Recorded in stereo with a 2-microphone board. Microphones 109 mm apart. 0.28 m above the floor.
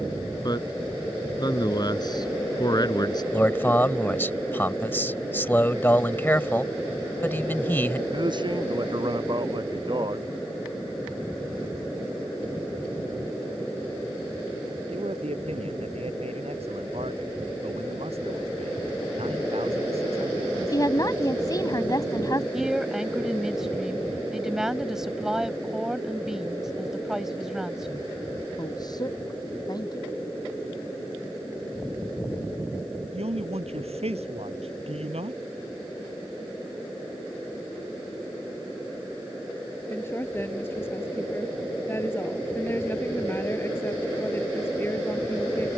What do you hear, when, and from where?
0.4 s a man speaking: 40° left (ahead or behind)
3.3 s a man speaking: 20° left (ahead or behind)
8.1 s a man speaking: 45° right (ahead or behind)
14.9 s a man speaking: 80° right
20.7 s a woman speaking: 40° left (ahead or behind)
22.5 s a woman speaking: 5° right (ahead or behind)
28.6 s a woman speaking: 40° left (ahead or behind)
33.1 s a man speaking: 80° right
39.9 s a woman speaking: 20° left (ahead or behind)